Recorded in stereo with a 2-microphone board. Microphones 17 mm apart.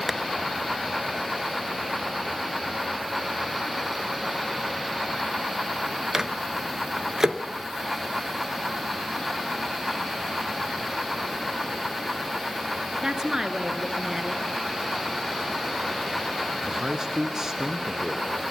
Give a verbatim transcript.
That's my way of looking at it. The high streets stink a bit.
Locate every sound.
0.1 s tapping: 10° left (ahead or behind), 0.7 m
6.1 s a microwave: 30° right (ahead or behind), 1.2 m
13.0 s a woman speaking: 40° right (ahead or behind), 2.0 m
16.7 s a man speaking: 35° right (ahead or behind), 1.9 m